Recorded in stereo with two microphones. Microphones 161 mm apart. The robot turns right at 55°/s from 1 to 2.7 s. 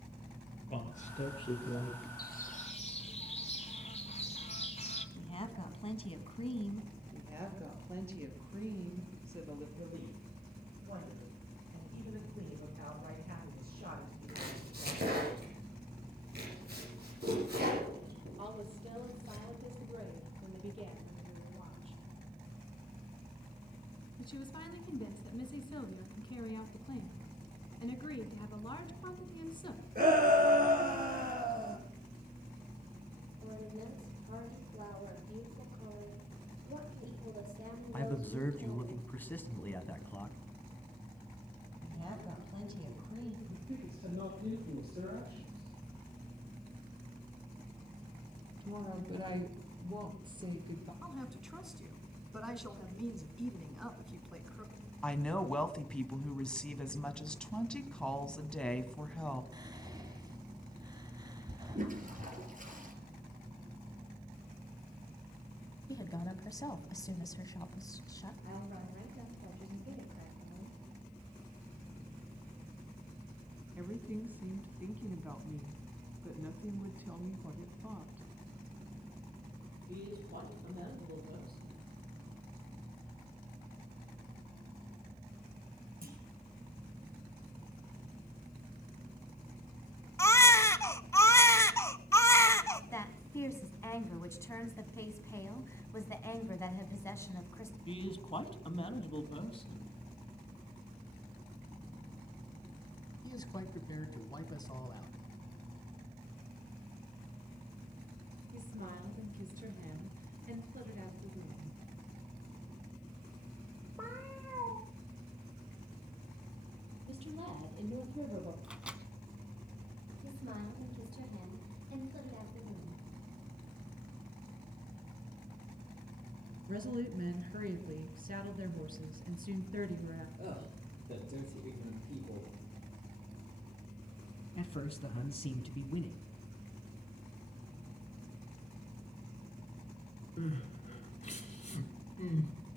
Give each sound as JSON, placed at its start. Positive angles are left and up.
{"t": 0.7, "sound": "a man speaking", "azimuth_deg": 125, "distance_m": 3.0}
{"t": 2.2, "sound": "a bird", "side_deg": 70, "distance_m": 1.3}
{"t": 5.2, "sound": "a woman speaking", "side_deg": 35, "distance_m": 1.9}
{"t": 7.1, "sound": "a woman speaking", "side_deg": -15, "distance_m": 3.5}
{"t": 9.8, "sound": "a man speaking", "side_deg": -70, "distance_m": 7.0}
{"t": 14.3, "sound": "chopping", "side_deg": -80, "distance_m": 7.0}
{"t": 18.4, "sound": "a woman speaking", "side_deg": -35, "distance_m": 5.5}
{"t": 24.2, "sound": "a woman speaking", "side_deg": 30, "distance_m": 2.5}
{"t": 29.9, "sound": "a shout", "side_deg": -65, "distance_m": 5.5}
{"t": 33.4, "sound": "a woman speaking", "side_deg": -60, "distance_m": 8.0}
{"t": 37.9, "sound": "a man speaking", "side_deg": 10, "distance_m": 1.4}
{"t": 41.8, "sound": "a woman speaking", "side_deg": -35, "distance_m": 7.0}
{"t": 43.5, "sound": "a man speaking", "side_deg": -75, "distance_m": 7.0}
{"t": 48.6, "sound": "a woman speaking", "side_deg": -30, "distance_m": 3.0}
{"t": 51.0, "sound": "a woman speaking", "side_deg": 0, "distance_m": 2.0}
{"t": 55.0, "sound": "a woman speaking", "side_deg": 5, "distance_m": 1.4}
{"t": 59.5, "sound": "whispering", "side_deg": -25, "distance_m": 1.7}
{"t": 61.8, "sound": "a toilet flushing", "side_deg": -55, "distance_m": 3.0}
{"t": 65.9, "sound": "a woman speaking", "side_deg": 20, "distance_m": 1.4}
{"t": 68.4, "sound": "a woman speaking", "side_deg": -85, "distance_m": 9.5}
{"t": 73.8, "sound": "a woman speaking", "side_deg": -10, "distance_m": 1.3}
{"t": 79.9, "sound": "a man speaking", "side_deg": -70, "distance_m": 7.0}
{"t": 86.0, "sound": "a clunk", "side_deg": -65, "distance_m": 5.0}
{"t": 90.2, "sound": "a baby crying", "side_deg": 15, "distance_m": 0.7}
{"t": 92.9, "sound": "a woman speaking", "side_deg": 15, "distance_m": 1.6}
{"t": 97.9, "sound": "a man speaking", "side_deg": 35, "distance_m": 1.8}
{"t": 103.2, "sound": "a man speaking", "side_deg": 25, "distance_m": 1.6}
{"t": 108.5, "sound": "a woman speaking", "side_deg": -55, "distance_m": 3.5}
{"t": 114.0, "sound": "a cat meowing", "side_deg": -15, "distance_m": 4.0}
{"t": 117.0, "sound": "a woman speaking", "side_deg": -40, "distance_m": 4.5}
{"t": 118.6, "sound": "a microwave", "side_deg": -5, "distance_m": 1.1}
{"t": 120.2, "sound": "a woman speaking", "side_deg": -80, "distance_m": 7.0}
{"t": 126.7, "sound": "a woman speaking", "side_deg": -60, "distance_m": 1.9}
{"t": 130.4, "sound": "a man speaking", "side_deg": -60, "distance_m": 9.5}
{"t": 134.6, "sound": "a man speaking", "side_deg": 35, "distance_m": 1.3}
{"t": 140.4, "sound": "crying", "side_deg": 45, "distance_m": 1.8}